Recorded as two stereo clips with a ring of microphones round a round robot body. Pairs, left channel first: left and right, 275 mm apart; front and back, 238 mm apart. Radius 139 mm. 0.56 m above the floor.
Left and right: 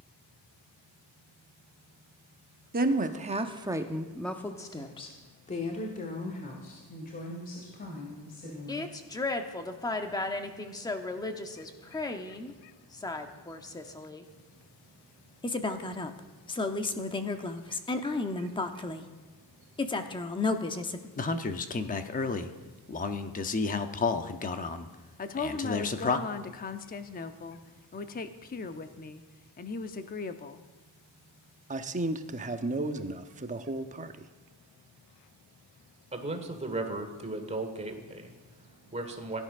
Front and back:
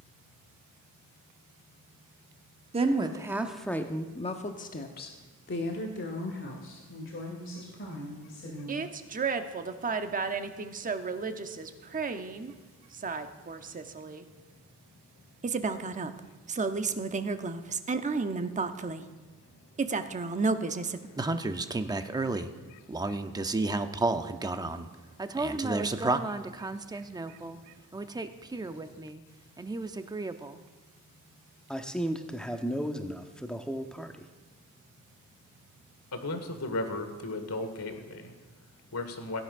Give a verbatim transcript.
Then with half-frightened, muffled steps, they entered their own house and joined Missus Prime in the sitting room. It's dreadful to fight about anything so religious as praying, sighed poor Cicely. Isabel got up, slowly smoothing her gloves and eyeing them thoughtfully. It's after all no business of... The hunters came back early, longing to see how Paul had got on. I told and him to I was going on to Constantinople and would take Peter with me, and he was agreeable. I seemed to have nose enough for the whole party. A glimpse of the river through a dull gateway, where some wet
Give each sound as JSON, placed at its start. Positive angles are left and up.
{"t": 2.7, "sound": "a woman speaking", "azimuth_deg": -125, "distance_m": 1.0}
{"t": 8.7, "sound": "a woman speaking", "azimuth_deg": 160, "distance_m": 1.1}
{"t": 15.4, "sound": "a woman speaking", "azimuth_deg": 150, "distance_m": 0.9}
{"t": 21.2, "sound": "a man speaking", "azimuth_deg": 120, "distance_m": 0.9}
{"t": 25.2, "sound": "a woman speaking", "azimuth_deg": 120, "distance_m": 0.7}
{"t": 31.7, "sound": "a man speaking", "azimuth_deg": -80, "distance_m": 0.7}
{"t": 36.1, "sound": "a man speaking", "azimuth_deg": -25, "distance_m": 1.8}